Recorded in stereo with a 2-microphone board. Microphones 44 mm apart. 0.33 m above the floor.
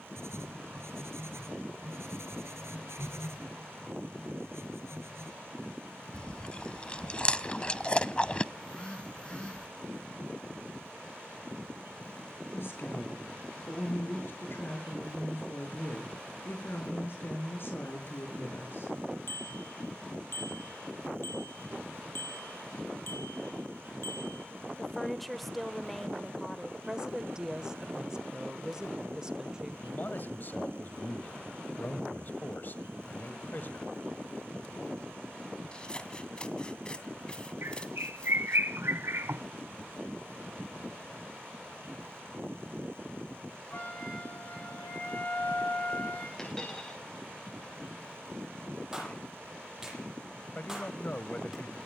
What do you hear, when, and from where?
0.2 s writing: 75° right (ahead or behind), 3 m
6.1 s chewing: 25° left (ahead or behind), 0.6 m
8.5 s a phone buzzing: 25° left (ahead or behind), 6 m
12.5 s a woman speaking: 55° left (ahead or behind), 7 m
19.3 s a bicycle bell: 65° left (ahead or behind), 6.5 m
24.8 s a woman speaking: centre (ahead or behind), 1.1 m
26.9 s a woman speaking: 15° right (ahead or behind), 1.1 m
29.8 s a man speaking: 45° left (ahead or behind), 1.6 m
35.7 s scissors: 20° left (ahead or behind), 2 m
37.6 s a bird: 65° right (ahead or behind), 1.0 m
43.7 s a flute: 45° left (ahead or behind), 7 m
46.4 s a dropped coin: 15° left (ahead or behind), 9.5 m
48.9 s a clap: 15° right (ahead or behind), 8 m
50.5 s a man speaking: 35° left (ahead or behind), 1.3 m